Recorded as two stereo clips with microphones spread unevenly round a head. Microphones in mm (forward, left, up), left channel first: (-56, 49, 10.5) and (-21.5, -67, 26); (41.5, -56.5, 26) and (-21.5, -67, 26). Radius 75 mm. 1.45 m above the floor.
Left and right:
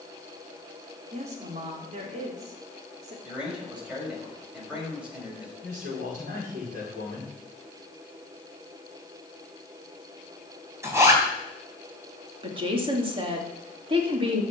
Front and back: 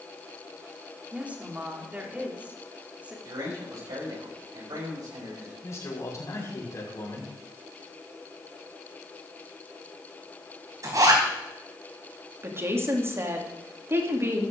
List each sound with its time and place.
1.1 s a woman speaking: 100° right, 3 m
3.2 s a man speaking: 155° right, 6.5 m
5.6 s a man speaking: 35° right, 5.5 m
10.8 s a zipper: 140° right, 4 m
12.4 s a woman speaking: 120° right, 3 m